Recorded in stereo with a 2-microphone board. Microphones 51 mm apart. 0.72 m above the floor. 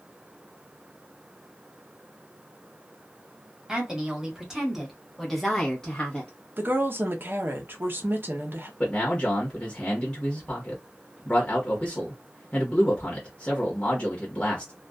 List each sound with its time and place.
3.7 s a woman speaking: 20° right (ahead or behind), 1.5 m; by 6.3 s 20° left (ahead or behind), 1.0 m
6.6 s a woman speaking: 45° right (ahead or behind), 0.7 m
8.8 s a man speaking: 20° left (ahead or behind), 1.0 m